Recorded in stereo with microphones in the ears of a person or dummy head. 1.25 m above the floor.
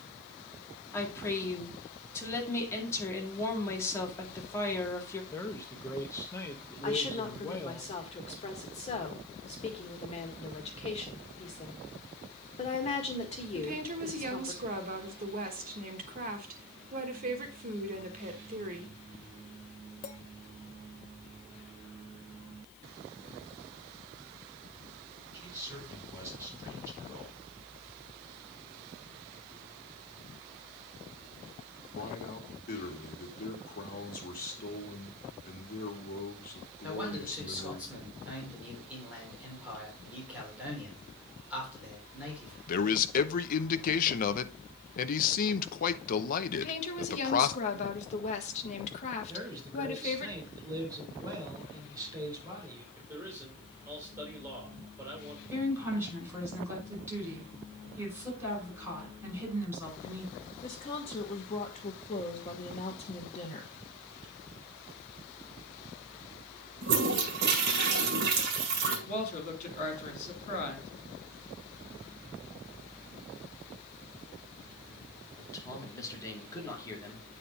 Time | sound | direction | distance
0.9 | a woman speaking | 15° left (ahead or behind) | 2 m
5.3 | a man speaking | 15° left (ahead or behind) | 1.0 m
6.8 | a woman speaking | 30° left (ahead or behind) | 1.7 m
13.5 | a woman speaking | 45° right (ahead or behind) | 1.5 m
20.0 | a clink | 45° left (ahead or behind) | 1.2 m
25.3 | a man speaking | 15° right (ahead or behind) | 4.5 m
31.9 | a man speaking | 45° left (ahead or behind) | 1.6 m
36.8 | a man speaking | 5° right (ahead or behind) | 3.5 m
42.7 | a man speaking | 50° left (ahead or behind) | 0.8 m
46.5 | a woman speaking | 40° left (ahead or behind) | 1.6 m
49.3 | a man speaking | 20° right (ahead or behind) | 4.5 m
53.0 | a man speaking | 15° right (ahead or behind) | 4 m
55.5 | a woman speaking | 10° right (ahead or behind) | 5.5 m
60.6 | a woman speaking | 30° left (ahead or behind) | 1.3 m
66.8 | a toilet flushing | 60° right (ahead or behind) | 1.9 m
69.1 | a woman speaking | 40° left (ahead or behind) | 3.5 m
75.4 | a man speaking | 20° left (ahead or behind) | 2.5 m